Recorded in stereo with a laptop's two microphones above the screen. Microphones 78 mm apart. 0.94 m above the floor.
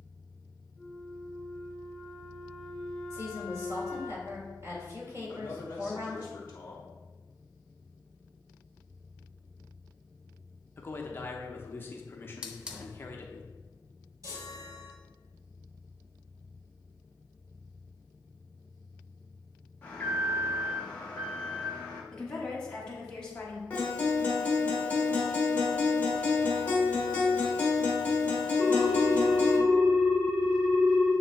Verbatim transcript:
Season with salt and pepper, add a few capers, pour around the... For Tom. Took away the diary with Lucy's permission and carried it. The Confederates, after the fierce fighting...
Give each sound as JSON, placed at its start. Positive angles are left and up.
{"t": 0.8, "sound": "a flute", "side_deg": 0, "distance_m": 2.5}
{"t": 3.1, "sound": "a woman speaking", "side_deg": -35, "distance_m": 3.0}
{"t": 5.3, "sound": "a man speaking", "side_deg": 30, "distance_m": 1.2}
{"t": 10.8, "sound": "a man speaking", "side_deg": 30, "distance_m": 0.8}
{"t": 12.4, "sound": "a hiss", "side_deg": -10, "distance_m": 0.7}
{"t": 14.2, "sound": "a chime", "side_deg": -45, "distance_m": 2.0}
{"t": 19.8, "sound": "an alarm", "side_deg": 20, "distance_m": 1.4}
{"t": 22.1, "sound": "a woman speaking", "side_deg": 10, "distance_m": 1.3}
{"t": 23.7, "sound": "a guitar", "side_deg": 20, "distance_m": 1.5}
{"t": 28.6, "sound": "a ringtone", "side_deg": -60, "distance_m": 2.0}